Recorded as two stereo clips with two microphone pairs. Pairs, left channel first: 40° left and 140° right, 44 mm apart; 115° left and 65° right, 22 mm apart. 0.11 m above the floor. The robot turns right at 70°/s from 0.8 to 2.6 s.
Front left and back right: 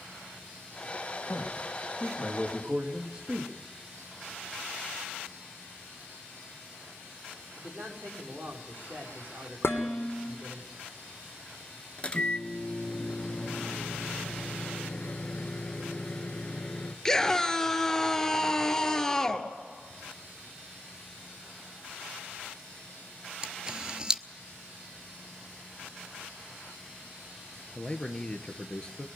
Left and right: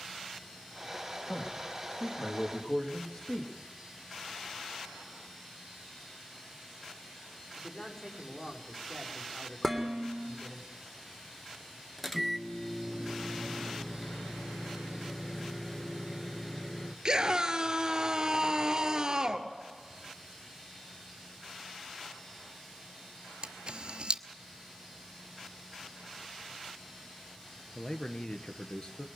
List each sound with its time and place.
1.2 s a man speaking: 60° left, 4 m; by 3.5 s 155° left, 4 m
7.6 s a man speaking: 170° left, 6 m
9.6 s dishes clattering: 30° left, 3 m
12.0 s a microwave: 30° left, 1.2 m
17.1 s a scream: 30° right, 1.6 m
23.4 s a camera shutter: 75° right, 0.8 m
27.8 s a man speaking: 100° left, 1.7 m